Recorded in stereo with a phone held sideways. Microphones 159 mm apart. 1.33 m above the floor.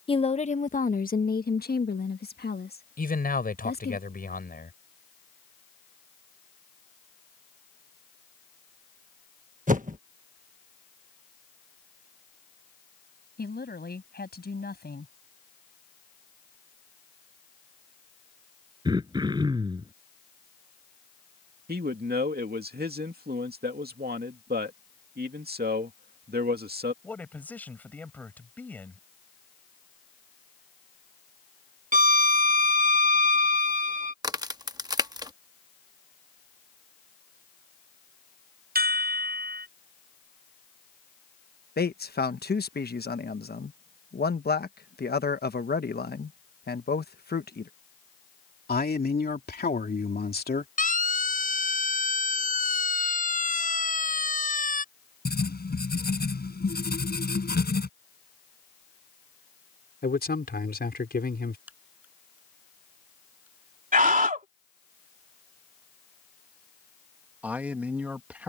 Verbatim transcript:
He loaded him with honors and made him chamberlain of his palace. Even now they talk Asking... together beyond there. He literally had to do nothing. He would know it was his influence that was wanted, but even so, there was a sub- What a position for the Emperor to be in! Bates found two species on the Amazon, one black, the other of a ruddy line, and both fruit-eater. I am in your power, you monster. I would sometimes, after giving him I am in your power.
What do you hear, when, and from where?
0.1 s a woman speaking: 35° left (ahead or behind); by 4.0 s 75° left (ahead or behind)
3.0 s a man speaking: 65° left (ahead or behind)
9.7 s a whoosh: 55° right (ahead or behind)
13.4 s a woman speaking: 80° left
18.9 s throat clearing: 25° right (ahead or behind)
21.7 s a man speaking: 80° right
27.0 s a man speaking: 10° left (ahead or behind)
31.9 s a violin: 55° right (ahead or behind)
34.2 s a crack: 25° right (ahead or behind)
38.8 s a chime: 70° right (ahead or behind)
41.8 s a man speaking: 85° left
48.7 s a man speaking: 75° left (ahead or behind)
50.8 s a siren: 55° left (ahead or behind)
55.2 s writing: 85° left
60.0 s a man speaking: 80° left
61.7 s a crack: 10° right (ahead or behind)
63.9 s a scream: 60° right (ahead or behind)
67.4 s a man speaking: 10° right (ahead or behind)